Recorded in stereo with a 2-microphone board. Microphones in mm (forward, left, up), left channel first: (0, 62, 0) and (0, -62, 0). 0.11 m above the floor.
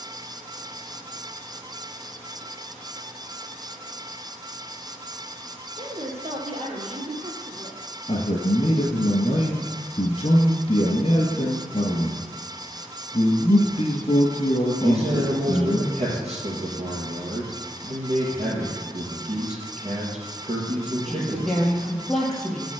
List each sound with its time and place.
5.8 s a woman speaking: 55° right (ahead or behind), 2.5 m
8.1 s a man speaking: 45° left (ahead or behind), 1.9 m
14.8 s a man speaking: 55° right (ahead or behind), 3.5 m
21.1 s a woman speaking: 5° left (ahead or behind), 2.5 m